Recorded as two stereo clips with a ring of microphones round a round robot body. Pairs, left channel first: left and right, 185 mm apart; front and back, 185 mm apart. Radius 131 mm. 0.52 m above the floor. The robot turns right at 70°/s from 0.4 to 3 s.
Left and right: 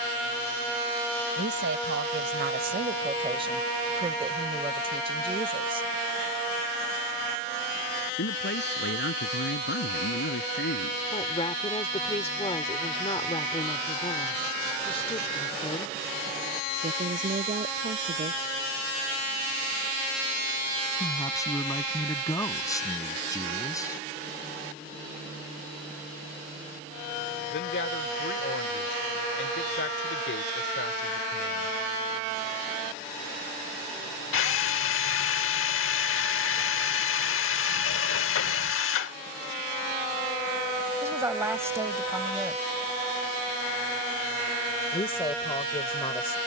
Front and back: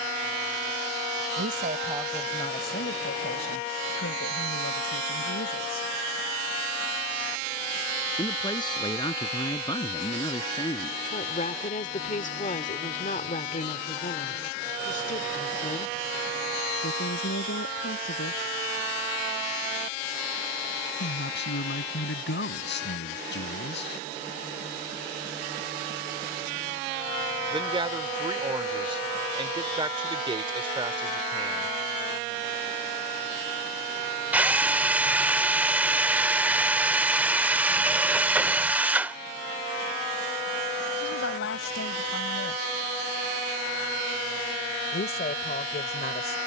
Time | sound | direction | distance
1.4 | a woman speaking | 145° right | ?
8.2 | a man speaking | 65° left | ?
11.1 | a woman speaking | 35° left | ?
16.8 | a woman speaking | 45° right | ?
21.0 | a man speaking | 20° left | ?
27.5 | a man speaking | 120° left | ?
34.3 | a drill | 100° left | ?
41.0 | a woman speaking | 15° right | ?
44.9 | a woman speaking | 30° left | ?